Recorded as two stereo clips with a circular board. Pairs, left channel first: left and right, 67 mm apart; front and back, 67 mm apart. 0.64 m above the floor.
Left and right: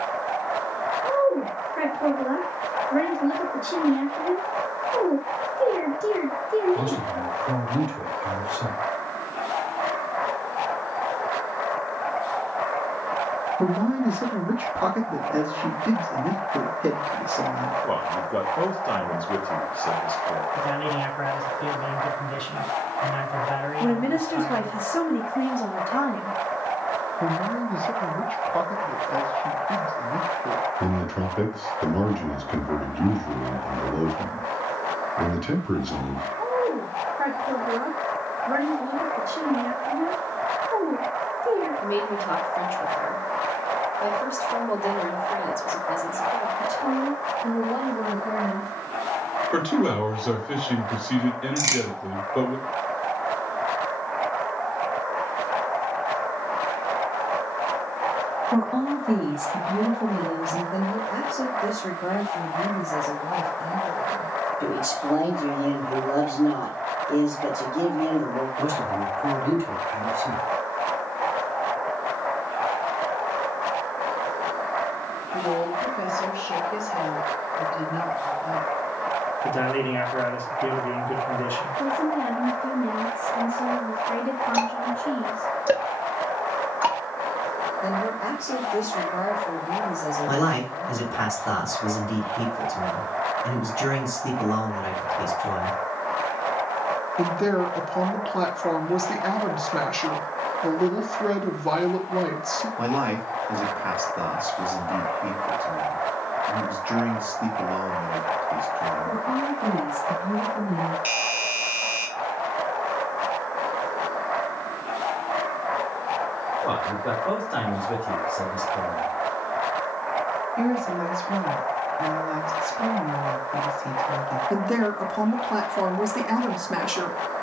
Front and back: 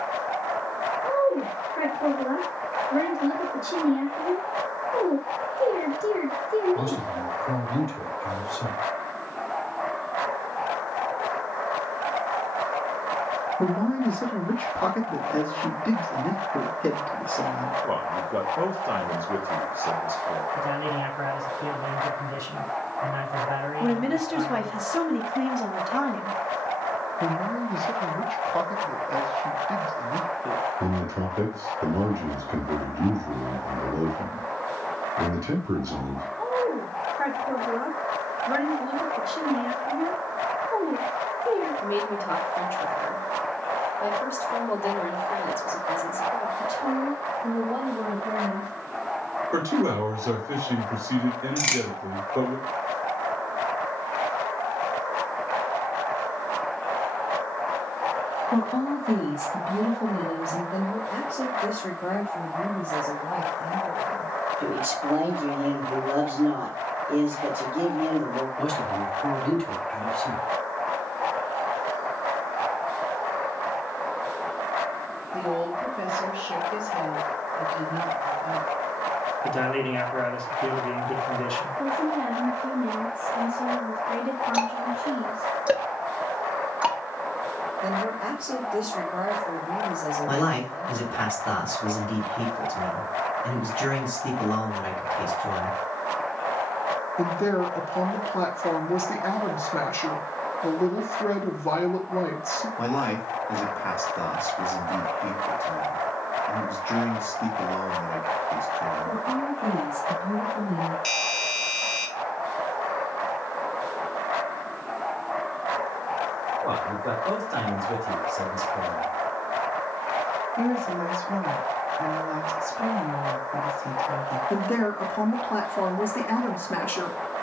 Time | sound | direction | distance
1.0 | a woman speaking | 35° left | 2.5 m
6.7 | a man speaking | 15° right | 1.7 m
13.6 | a man speaking | 40° right | 1.2 m
17.8 | a man speaking | 145° left | 0.9 m
20.5 | a man speaking | 155° left | 3.5 m
23.8 | a woman speaking | 95° left | 1.0 m
27.2 | a man speaking | 70° left | 0.7 m
30.8 | a man speaking | 175° left | 2 m
36.4 | a woman speaking | 90° right | 1.1 m
41.8 | a woman speaking | 45° left | 0.9 m
46.6 | a woman speaking | 110° left | 3.5 m
49.5 | a man speaking | 160° left | 2 m
51.6 | a crack | 70° right | 0.8 m
58.5 | a woman speaking | straight ahead | 1.3 m
60.7 | a woman speaking | 65° left | 2.5 m
64.6 | a man speaking | 120° left | 2 m
68.6 | a man speaking | 65° right | 1.6 m
75.3 | a woman speaking | 105° left | 3.5 m
79.4 | a man speaking | 65° left | 1.4 m
81.8 | a woman speaking | 125° left | 1.2 m
84.5 | ticking | 120° right | 0.9 m
87.8 | a woman speaking | 110° left | 2 m
90.3 | a man speaking | 60° left | 3 m
97.2 | a woman speaking | 10° left | 0.9 m
102.8 | a man speaking | 35° right | 1.1 m
109.0 | a woman speaking | 130° left | 3.5 m
111.0 | a doorbell | 65° right | 1.1 m
116.6 | a man speaking | 155° left | 2.0 m
120.6 | a woman speaking | 170° right | 1.6 m
124.5 | a woman speaking | 15° right | 1.0 m